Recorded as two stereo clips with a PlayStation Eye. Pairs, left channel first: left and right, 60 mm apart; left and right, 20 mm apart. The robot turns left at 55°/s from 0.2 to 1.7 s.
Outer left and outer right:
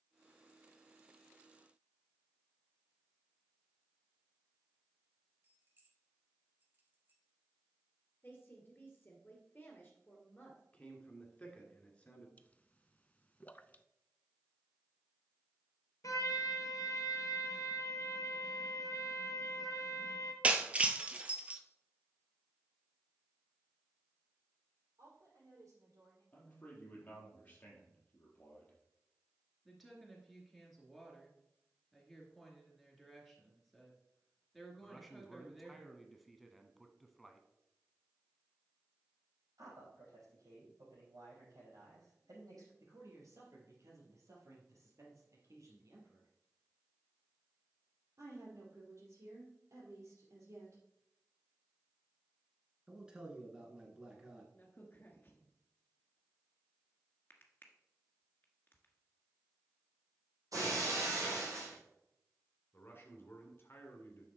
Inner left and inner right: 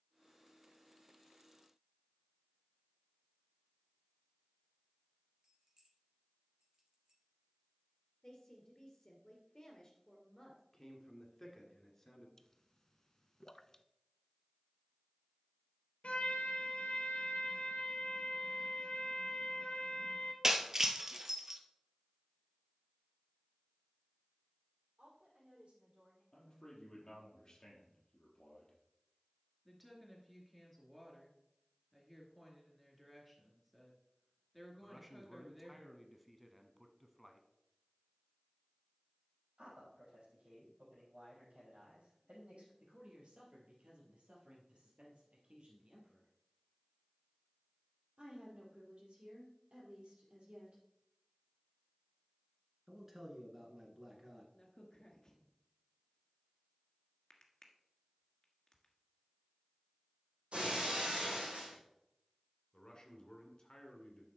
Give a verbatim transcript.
They seem to be simply famished for mud. Came from the thicket and it sounded. I'll put a notice in the door next. I'm afraid you would not understand, he replied. They took in a few cans of water. Ahir pointed in their direction and said, "They were going the Russians to cook were over entirely there." defeated and put to flight. Appa, protested Kate, opening wide her Kevin eyes. I didn't expect. The courtiers suffered because of the suffering the suspense occasioned the emperor. I have no privileges here, at least as yet. I won't tell you about my black eye. Knuckle crack. The Russians were entirely defeated.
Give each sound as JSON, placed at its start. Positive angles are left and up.
{"t": 5.4, "sound": "keys jangling", "side_deg": -35, "distance_m": 2.0}
{"t": 8.2, "sound": "a woman speaking", "side_deg": 20, "distance_m": 2.0}
{"t": 10.7, "sound": "a man speaking", "side_deg": 20, "distance_m": 2.0}
{"t": 12.4, "sound": "a pop", "side_deg": 25, "distance_m": 0.5}
{"t": 16.0, "sound": "a trumpet", "side_deg": 75, "distance_m": 1.0}
{"t": 20.4, "sound": "breaking glass", "side_deg": -20, "distance_m": 1.0}
{"t": 25.0, "sound": "a woman speaking", "side_deg": -75, "distance_m": 5.5}
{"t": 26.3, "sound": "a man speaking", "side_deg": 25, "distance_m": 4.0}
{"t": 29.6, "sound": "a woman speaking", "side_deg": 0, "distance_m": 2.5}
{"t": 34.8, "sound": "a man speaking", "side_deg": 0, "distance_m": 1.1}
{"t": 39.6, "sound": "a man speaking", "side_deg": -80, "distance_m": 5.0}
{"t": 42.8, "sound": "a man speaking", "side_deg": -60, "distance_m": 3.5}
{"t": 48.2, "sound": "a woman speaking", "side_deg": -55, "distance_m": 4.5}
{"t": 52.9, "sound": "a man speaking", "side_deg": -15, "distance_m": 2.5}
{"t": 54.5, "sound": "a crack", "side_deg": 30, "distance_m": 1.6}
{"t": 60.5, "sound": "breaking glass", "side_deg": -70, "distance_m": 4.0}
{"t": 62.7, "sound": "a man speaking", "side_deg": 40, "distance_m": 2.0}